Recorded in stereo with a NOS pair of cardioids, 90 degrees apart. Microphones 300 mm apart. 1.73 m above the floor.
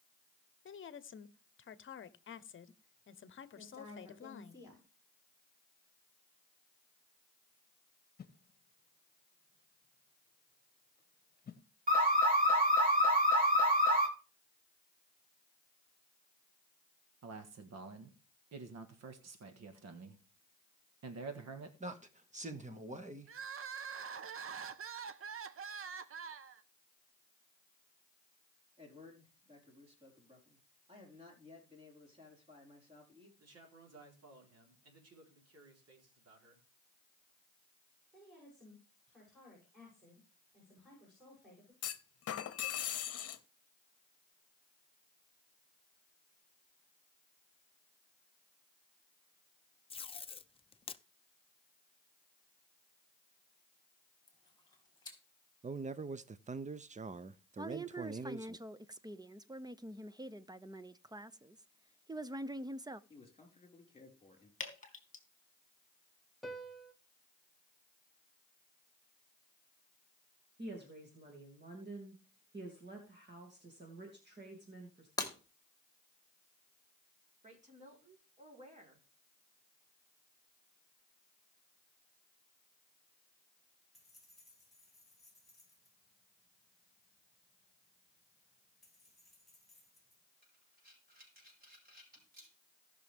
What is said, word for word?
Then he added some tartaric acid and some hypersulfate of lime. Alas, said Balin, it is not the first despite he hath done me. And there the hermit... Not send him away. Edward, Doctor Booth spoke abruptly. I have not yet been able to satisfy myself either. The chaperone's eyes followed him, and then she looked at the curious faces about her. Then he added some tartaric acid and some hypersulfate of... Oh, never was the thunder's jar. The While the emperor's financial expedients were making him hated by the moneyed classes, he was rendering himself. He was comfortably cared for in... He has raised money in London. He has let the house to some rich tradesmen for... Right to Milton? Or where?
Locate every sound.
0.7 s a woman speaking: 40° left, 1.1 m
3.5 s a woman speaking: 10° right, 6.5 m
8.2 s a whoosh: 35° left, 1.5 m
11.9 s an alarm: 30° right, 3 m
17.2 s a man speaking: 60° right, 1.6 m
21.8 s a man speaking: 25° right, 2 m
23.3 s crying: 45° right, 0.9 m
28.8 s a man speaking: 20° right, 5 m
33.4 s a man speaking: 55° right, 4 m
38.1 s a woman speaking: straight ahead, 8 m
41.8 s a clunk: 55° left, 1.0 m
49.9 s tape being pulled: 20° left, 0.6 m
54.3 s chewing: 15° left, 4 m
55.6 s a man speaking: 25° right, 0.6 m
57.6 s a woman speaking: 15° right, 0.7 m
63.1 s a man speaking: 20° left, 5.5 m
64.6 s dripping: 25° left, 2.5 m
66.4 s a piano: straight ahead, 1.3 m
70.6 s a woman speaking: 35° right, 3 m
75.2 s breaking glass: 15° left, 2.5 m
77.4 s a woman speaking: 25° right, 4.5 m
83.9 s keys jangling: straight ahead, 8 m
90.4 s breathing: 30° right, 6 m